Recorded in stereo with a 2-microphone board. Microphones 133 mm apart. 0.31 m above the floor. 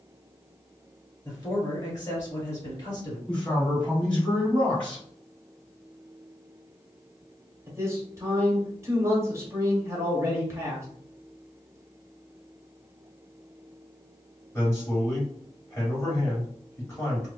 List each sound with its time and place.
1.2 s a man speaking: 25° left (ahead or behind), 1.7 m
3.3 s a man speaking: 10° left (ahead or behind), 1.7 m
7.7 s a man speaking: 20° right (ahead or behind), 1.1 m
14.5 s a man speaking: 20° left (ahead or behind), 1.6 m